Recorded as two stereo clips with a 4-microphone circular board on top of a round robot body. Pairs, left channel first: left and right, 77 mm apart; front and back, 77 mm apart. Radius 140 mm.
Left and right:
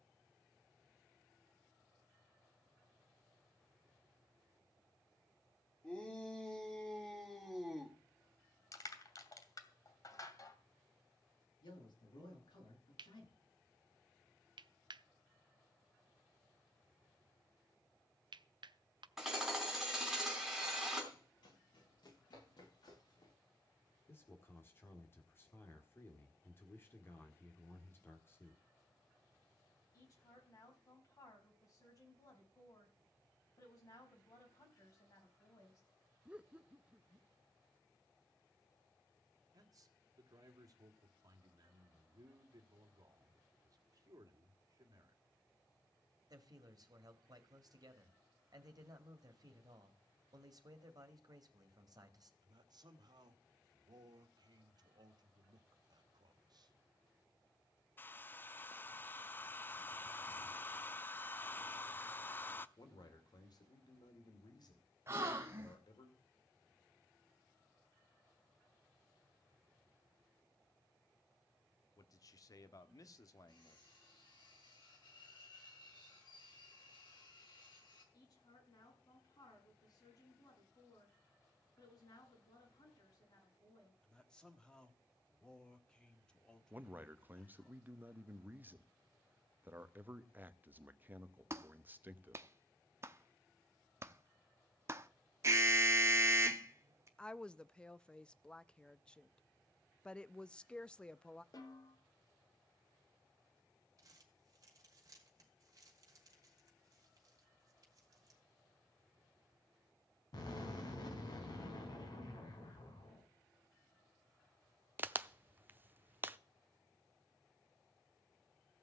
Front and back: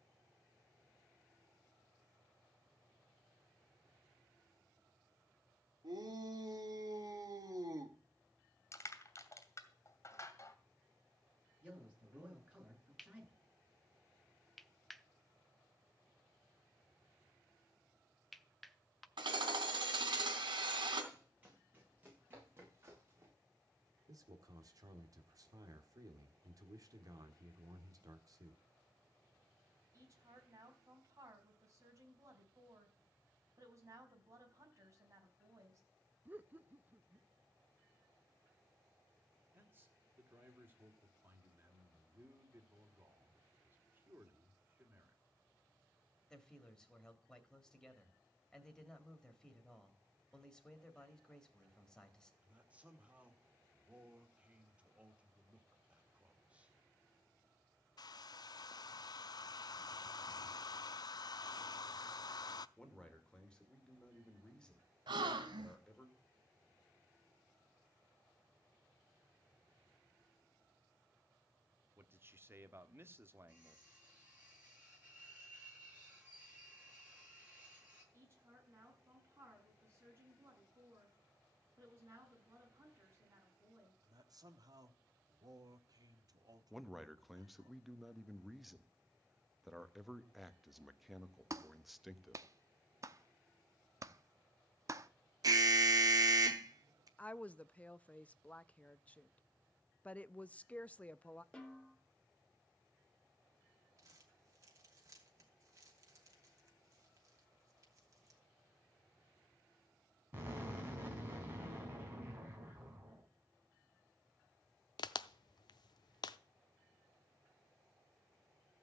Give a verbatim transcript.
Ooh. Yellow is the royal color of China. This will cause Charlie to perspire freely and to wish to God he had worn his dark suit. Each heart now thumped hard with the surging blood it poured, but it was now the blood of hunters and not of boys. Hence, the driver's hope of finding them in the Rue de Bourgogne was purely chimeric. Their feelers were held quite close together, and they did not move their feet at all, only swayed their bodies gracefully from side to side. That somehow war came to alter the look of that promise. One writer claims that we do not even reason, but are ever... What did she say about Missus Langmore? Each heart now thumped hard with the surging blood it poured, but it was now the blood of hunters and not of boys. And that somehow war came to alter... One writer claims that we do not even reason, that our every act is mechanical or instinctive. I was the pale-faced, black-haired chit, but it was scarcely a polite...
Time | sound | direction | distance
5.8 | a shout | 165° left | 2.5 m
8.7 | crushing | 50° left | 2.5 m
11.6 | a man speaking | 110° left | 7.5 m
13.0 | cutlery clinking | 90° right | 0.6 m
19.2 | hammering | 175° right | 3 m
21.1 | running footsteps | 110° left | 8.5 m
24.1 | a man speaking | 145° left | 1.8 m
29.9 | a woman speaking | 135° left | 4.5 m
36.2 | laughter | 150° right | 1.1 m
39.5 | a man speaking | 120° right | 2.5 m
46.3 | a man speaking | 80° right | 2 m
52.4 | a man speaking | 110° right | 1.8 m
58.0 | a hair dryer | 25° left | 0.7 m
62.8 | a man speaking | 80° left | 2.5 m
65.1 | a gasp | 150° right | 0.9 m
72.0 | a man speaking | 125° left | 1.3 m
73.5 | cutlery clinking | 110° left | 8 m
78.1 | a woman speaking | 125° left | 7 m
84.0 | a man speaking | 165° left | 2.0 m
86.7 | a man speaking | 95° right | 1.2 m
91.5 | a clap | 140° right | 0.9 m
95.4 | an alarm | 145° right | 1.1 m
97.2 | a woman speaking | 35° left | 0.7 m
101.5 | a snare drum | 75° left | 2 m
104.0 | crumpling | 135° right | 2.5 m
110.3 | an explosion | 120° left | 4 m
115.0 | a crack | 25° right | 0.6 m